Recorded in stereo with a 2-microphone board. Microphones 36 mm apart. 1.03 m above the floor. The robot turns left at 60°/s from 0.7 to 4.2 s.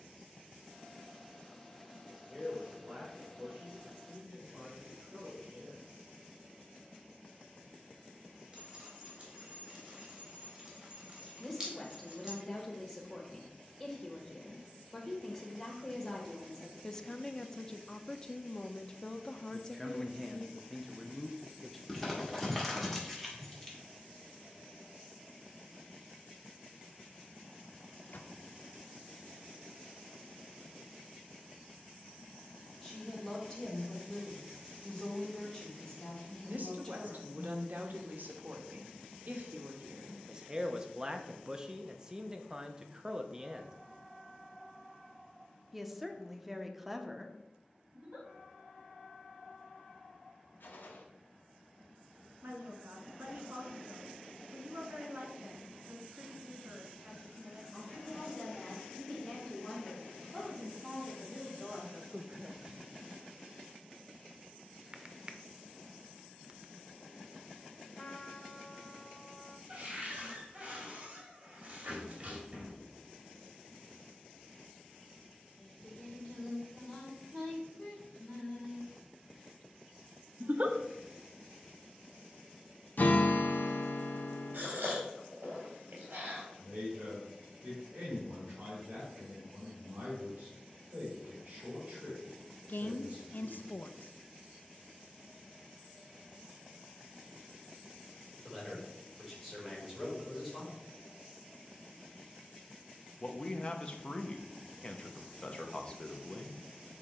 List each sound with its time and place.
2.1 s a man speaking: 15° left, 2.5 m; by 5.9 s 115° right, 2.5 m
8.5 s dripping: 25° right (ahead or behind), 1.9 m
11.4 s a woman speaking: 30° left (ahead or behind), 1.3 m
16.8 s a woman speaking: 25° left (ahead or behind), 0.5 m
19.5 s a man speaking: 5° left (ahead or behind), 0.5 m
21.9 s crumpling: centre (ahead or behind), 1.4 m
27.9 s a microwave: 55° left (ahead or behind), 0.6 m
32.8 s a woman speaking: 10° left (ahead or behind), 2.5 m
36.5 s a woman speaking: 55° right (ahead or behind), 1.2 m
40.3 s a man speaking: 20° right (ahead or behind), 0.5 m
45.7 s a woman speaking: centre (ahead or behind), 0.7 m
47.9 s a giggle: 15° right (ahead or behind), 3.5 m
50.6 s a gunshot: 75° left (ahead or behind), 0.9 m
52.4 s a woman speaking: 70° right (ahead or behind), 1.9 m
57.7 s a woman speaking: 10° left (ahead or behind), 2 m
61.9 s a crack: 25° right (ahead or behind), 0.6 m
68.0 s a trumpet: 30° left (ahead or behind), 0.5 m
69.7 s a cupboard door: 40° right (ahead or behind), 2.0 m
75.6 s singing: 15° left (ahead or behind), 2.5 m
80.4 s a giggle: 45° right (ahead or behind), 0.7 m
83.0 s a guitar: 60° left (ahead or behind), 0.6 m
84.5 s a gasp: 65° right (ahead or behind), 3 m
86.6 s a man speaking: 45° right (ahead or behind), 3.5 m
92.7 s a woman speaking: 55° left (ahead or behind), 0.6 m
98.4 s a man speaking: centre (ahead or behind), 3.5 m
103.2 s a man speaking: 30° left (ahead or behind), 0.7 m